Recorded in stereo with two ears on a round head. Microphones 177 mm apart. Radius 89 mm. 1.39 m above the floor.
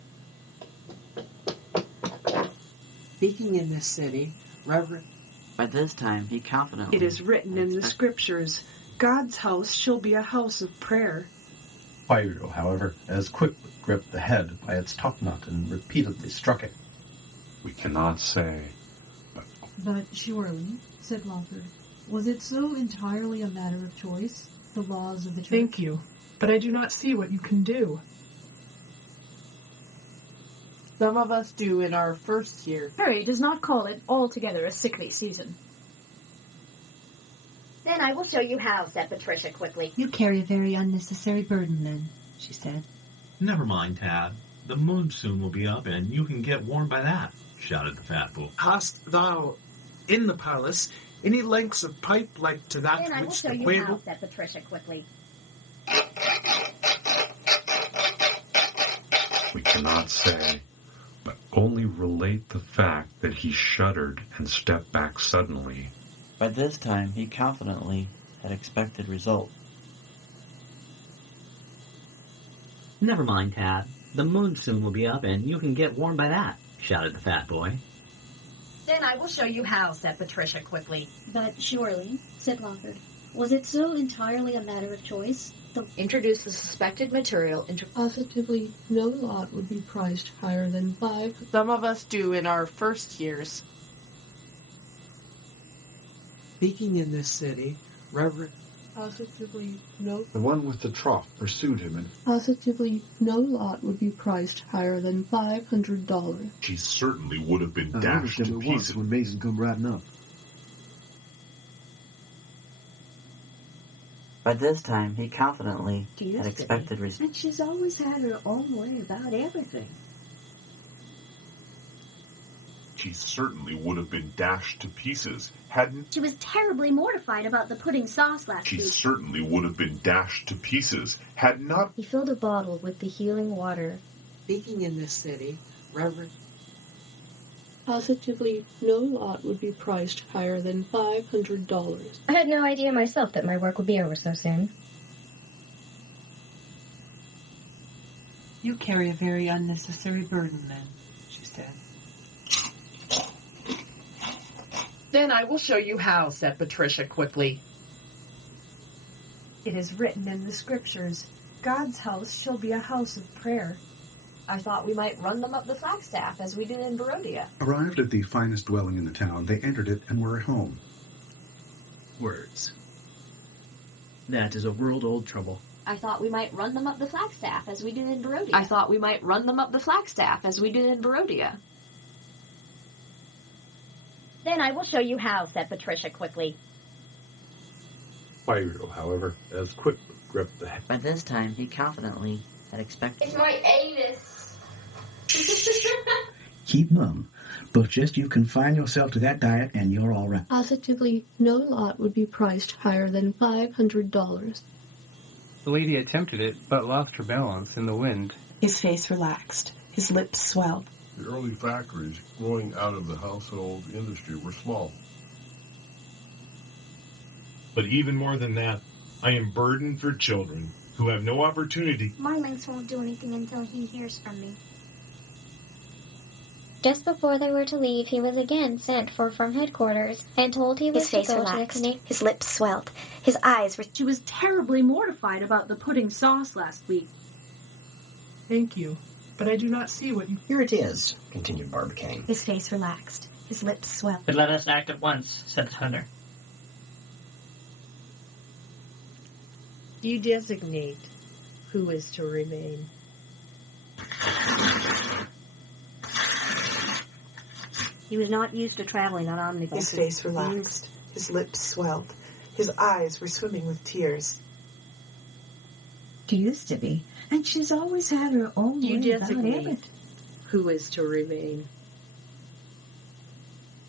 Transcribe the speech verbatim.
Speaking in this city, Reverend... By this time, he confidently... It is written in the scriptures, God's house shall be a house of prayer. Kwairo, however, as quickly gripped the head by its topknot and repeatedly struck it. We cannot say, but... But surely, said Lawford, was it so entirely a matter of choice, the laws of the church? Thank you, but I do not see what you can do. Some of us do in our first year. Harry does not call it altogether a sickly season. Then I will show you how, said Patricia quickly. You carry a very unnecessary burden, then, she said. Never mind, Tad. The moon soon will be up, and you can get warm by that, shouted the fat fool. Hast thou, in the palace, any lengths of pipe like to that then which the Then I will show you how, said Patricia quickly. We cannot say, but only relate the fact that he shuddered and stepped back suddenly. By this time, he confidently had expected results. Never mind, Tad. The moon soon will be up, and you can get warm by that, shouted the fat boy. Then I will show you how, said Patricia quickly. But surely, said Lawford, was it so entirely a matter of choice? The Introduce the suspected material into... Positively, no lot would be priced higher than five. Some of us do in our first years. Speaking in this city, Reverend... Positively, no... The one with the trough pursued him and... Positively, no lot would be priced higher than five hundred dollars. She certainly would have been I dashed to pieces when Mason come riding up. By this time, he confidently had expected results. And she's always had her own way about everything. She certainly would have been dashed to pieces, hadn't... She was terribly mortified about the pudding sauce last she week. She certainly would have been dashed to pieces, had not... He filled a bottle with the healing water. Speaking in this city, Reverend... Positively, no lot would be priced higher than five hundred dollars. I had no idea myself that my work would be over so soon. You carry a very unnecessary burden, then, she said. Then I will show you how, said Patricia quickly. It is written in the scriptures, God's house shall be a house of prayer. I thought we might run them up the Flagstaff, as we did in Barodia. Arrived at the finest dwelling in the town, they entered it and were at home. Words. That is a world-old trouble. I thought we might run them up the Flagstaff, as we did in Barodia. I thought we might run them up the Flagstaff, as we did in Barodia. Then I will show you how, said Patricia quickly. Kwairo, however, as quickly gripped the head. By this time, he confidently had expected... It's my anus! Keep mum, but just you confine yourself to that diet and you're all right. Positively, no lot would be priced higher than five hundred dollars. The lady attempted it, but lost her balance in the wind. His face relaxed. His lips swelled. The early factories growing out of the household industry were small. But even more than that, I am burdened for children who have no opportunity. Marlinks won't do anything until he hears from me. Just before they were to leave, he was again sent for from headquarters and told he was His to face go relaxed. To the Cana- His lips swelled. His eyes were... She was terribly mortified about the pudding sauce last week. Thank you, but I do not see what you... Here it is, continued Barbicane. His face relaxed. His lips swelled. But let us act at once, said the hunter. You designate who is to remain. He was not used to traveling on omnibuses. His face relaxed. His lips swelled. His eyes were swimming with tears. She used to be, and she's always had her own way about everything. Who is to remain?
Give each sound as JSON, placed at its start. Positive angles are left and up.
{"t": 0.6, "sound": "running footsteps", "side_deg": -15, "distance_m": 1.4}
{"t": 3.2, "sound": "a woman speaking", "side_deg": -55, "distance_m": 0.7}
{"t": 5.6, "sound": "a man speaking", "side_deg": -65, "distance_m": 0.6}
{"t": 6.9, "sound": "a woman speaking", "side_deg": -60, "distance_m": 0.7}
{"t": 12.1, "sound": "a man speaking", "side_deg": 15, "distance_m": 1.3}
{"t": 17.6, "sound": "a man speaking", "side_deg": -20, "distance_m": 1.0}
{"t": 19.8, "sound": "a woman speaking", "side_deg": 15, "distance_m": 1.4}
{"t": 25.5, "sound": "a woman speaking", "side_deg": -60, "distance_m": 1.1}
{"t": 31.0, "sound": "a woman speaking", "side_deg": -40, "distance_m": 0.5}
{"t": 33.0, "sound": "a woman speaking", "side_deg": 10, "distance_m": 0.7}
{"t": 37.9, "sound": "a woman speaking", "side_deg": 5, "distance_m": 1.0}
{"t": 40.0, "sound": "a woman speaking", "side_deg": -60, "distance_m": 1.1}
{"t": 43.4, "sound": "a man speaking", "side_deg": 70, "distance_m": 0.9}
{"t": 48.6, "sound": "a man speaking", "side_deg": 65, "distance_m": 0.7}
{"t": 53.0, "sound": "a woman speaking", "side_deg": 40, "distance_m": 0.6}
{"t": 55.9, "sound": "an alarm clock", "side_deg": 35, "distance_m": 0.7}
{"t": 59.5, "sound": "a man speaking", "side_deg": -65, "distance_m": 0.7}
{"t": 66.4, "sound": "a man speaking", "side_deg": 35, "distance_m": 0.5}
{"t": 73.0, "sound": "a man speaking", "side_deg": -60, "distance_m": 0.5}
{"t": 78.9, "sound": "a woman speaking", "side_deg": 75, "distance_m": 0.9}
{"t": 81.3, "sound": "a woman speaking", "side_deg": 30, "distance_m": 1.0}
{"t": 86.0, "sound": "a woman speaking", "side_deg": -40, "distance_m": 0.9}
{"t": 88.0, "sound": "a woman speaking", "side_deg": 20, "distance_m": 1.2}
{"t": 91.5, "sound": "a woman speaking", "side_deg": -5, "distance_m": 0.7}
{"t": 96.6, "sound": "a woman speaking", "side_deg": 65, "distance_m": 0.6}
{"t": 99.0, "sound": "a woman speaking", "side_deg": 10, "distance_m": 1.2}
{"t": 100.3, "sound": "a man speaking", "side_deg": -25, "distance_m": 0.8}
{"t": 102.3, "sound": "a woman speaking", "side_deg": 15, "distance_m": 0.7}
{"t": 106.6, "sound": "a man speaking", "side_deg": -55, "distance_m": 0.9}
{"t": 107.9, "sound": "a man speaking", "side_deg": -50, "distance_m": 1.1}
{"t": 114.5, "sound": "a man speaking", "side_deg": -15, "distance_m": 0.9}
{"t": 116.2, "sound": "a woman speaking", "side_deg": 75, "distance_m": 0.6}
{"t": 123.0, "sound": "a man speaking", "side_deg": -10, "distance_m": 0.9}
{"t": 126.1, "sound": "a woman speaking", "side_deg": -50, "distance_m": 0.7}
{"t": 128.7, "sound": "a man speaking", "side_deg": 40, "distance_m": 0.9}
{"t": 132.0, "sound": "a woman speaking", "side_deg": 0, "distance_m": 0.6}
{"t": 134.5, "sound": "a woman speaking", "side_deg": -45, "distance_m": 0.9}
{"t": 137.9, "sound": "a woman speaking", "side_deg": -30, "distance_m": 0.5}
{"t": 142.3, "sound": "a woman speaking", "side_deg": -25, "distance_m": 0.8}
{"t": 148.6, "sound": "a woman speaking", "side_deg": -35, "distance_m": 1.0}
{"t": 152.5, "sound": "chewing", "side_deg": 35, "distance_m": 1.4}
{"t": 155.1, "sound": "a woman speaking", "side_deg": -45, "distance_m": 0.7}
{"t": 159.7, "sound": "a woman speaking", "side_deg": 15, "distance_m": 1.3}
{"t": 164.5, "sound": "a woman speaking", "side_deg": 15, "distance_m": 1.3}
{"t": 167.6, "sound": "a man speaking", "side_deg": 55, "distance_m": 0.7}
{"t": 172.2, "sound": "a man speaking", "side_deg": 55, "distance_m": 0.7}
{"t": 175.9, "sound": "a woman speaking", "side_deg": 0, "distance_m": 1.1}
{"t": 178.5, "sound": "a woman speaking", "side_deg": 85, "distance_m": 0.6}
{"t": 184.4, "sound": "a woman speaking", "side_deg": 5, "distance_m": 0.6}
{"t": 188.5, "sound": "a man speaking", "side_deg": 10, "distance_m": 0.9}
{"t": 190.9, "sound": "a man speaking", "side_deg": 50, "distance_m": 0.6}
{"t": 193.2, "sound": "laughter", "side_deg": -50, "distance_m": 1.1}
{"t": 195.3, "sound": "a man speaking", "side_deg": -55, "distance_m": 1.1}
{"t": 200.5, "sound": "a woman speaking", "side_deg": 65, "distance_m": 0.6}
{"t": 205.7, "sound": "a man speaking", "side_deg": -10, "distance_m": 0.7}
{"t": 208.6, "sound": "a woman speaking", "side_deg": 30, "distance_m": 0.6}
{"t": 211.2, "sound": "a man speaking", "side_deg": 20, "distance_m": 1.2}
{"t": 217.8, "sound": "a man speaking", "side_deg": 25, "distance_m": 1.2}
{"t": 222.2, "sound": "a woman speaking", "side_deg": -65, "distance_m": 1.0}
{"t": 226.8, "sound": "a woman speaking", "side_deg": 25, "distance_m": 0.6}
{"t": 230.9, "sound": "a woman speaking", "side_deg": 5, "distance_m": 0.6}
{"t": 233.9, "sound": "a woman speaking", "side_deg": -55, "distance_m": 0.7}
{"t": 238.5, "sound": "a woman speaking", "side_deg": -65, "distance_m": 1.1}
{"t": 240.5, "sound": "a man speaking", "side_deg": -10, "distance_m": 1.0}
{"t": 242.3, "sound": "a woman speaking", "side_deg": -60, "distance_m": 1.1}
{"t": 244.3, "sound": "a man speaking", "side_deg": 25, "distance_m": 1.2}
{"t": 250.0, "sound": "a woman speaking", "side_deg": 40, "distance_m": 0.5}
{"t": 254.0, "sound": "tearing paper", "side_deg": 55, "distance_m": 0.7}
{"t": 258.1, "sound": "a woman speaking", "side_deg": -10, "distance_m": 0.8}
{"t": 259.7, "sound": "a woman speaking", "side_deg": 15, "distance_m": 1.1}
{"t": 266.3, "sound": "a woman speaking", "side_deg": -55, "distance_m": 1.1}
{"t": 268.8, "sound": "a woman speaking", "side_deg": -55, "distance_m": 0.6}